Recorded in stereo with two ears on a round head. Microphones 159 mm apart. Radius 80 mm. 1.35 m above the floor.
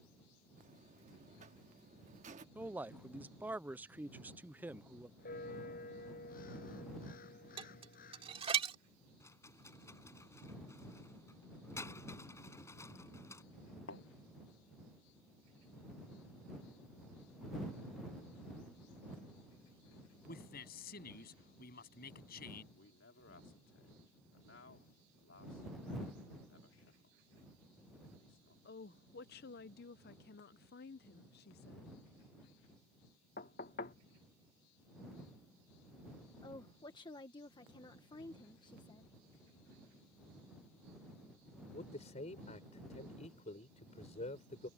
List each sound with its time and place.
0.6 s a buzzer: 40° right (ahead or behind)
2.5 s a man speaking: 10° right (ahead or behind)
5.2 s a bell: 55° left (ahead or behind)
7.6 s dishes clattering: 35° right (ahead or behind)
9.2 s a rattle: 15° left (ahead or behind)
13.9 s a thud: 85° left
20.3 s a man speaking: 55° left (ahead or behind)
22.8 s a man speaking: 80° left
28.6 s a woman speaking: 60° left (ahead or behind)
33.4 s knocking: 55° left (ahead or behind)
36.4 s a woman speaking: 25° left (ahead or behind)
41.7 s a man speaking: 40° left (ahead or behind)